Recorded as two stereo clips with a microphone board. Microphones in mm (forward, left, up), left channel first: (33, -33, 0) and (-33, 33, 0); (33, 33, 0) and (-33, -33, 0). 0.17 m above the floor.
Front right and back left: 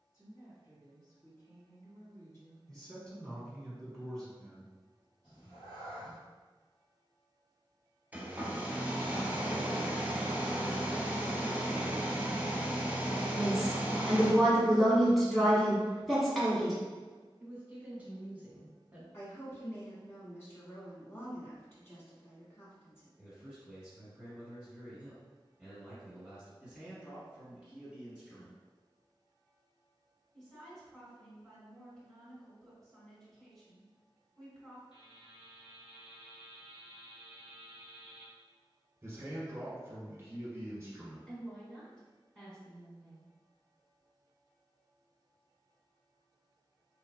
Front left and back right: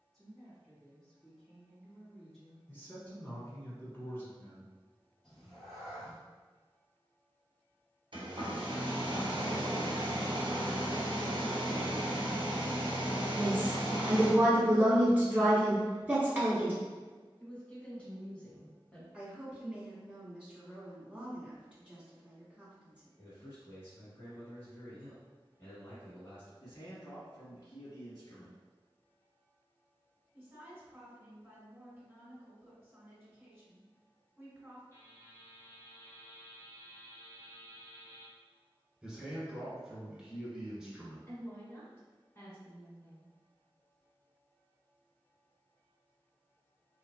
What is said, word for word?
Soon after this we came into a region. He set to knocking at the doors again. Yes, and the boy that will only to drive you. That's elegant. He was given to musing, and I hope you may have known Mister Rowland long enough to justify your competency. In the first place, my grandmother is very ill, and unlikely to last. His hand dropped from the key of the instrument. Besides profiting by the more canonical books on education, we profit. His hand dropped from the key of the instrument. And why not? Asked the young man.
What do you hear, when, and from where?
0.1 s a woman speaking: 45° right, 1.7 m
2.7 s a man speaking: 30° left, 1.3 m
5.2 s a cat meowing: 40° right, 2.0 m
8.1 s a hair dryer: 155° right, 0.8 m
13.3 s a woman speaking: 135° right, 1.0 m
17.4 s a woman speaking: 100° left, 1.0 m
19.1 s a woman speaking: 70° right, 1.5 m
23.2 s a man speaking: 60° left, 1.7 m
26.6 s a man speaking: 50° left, 1.9 m
30.3 s a woman speaking: 120° right, 1.5 m
34.9 s a buzzer: 15° right, 1.6 m
39.0 s a man speaking: 155° left, 1.4 m
41.3 s a woman speaking: 25° left, 1.4 m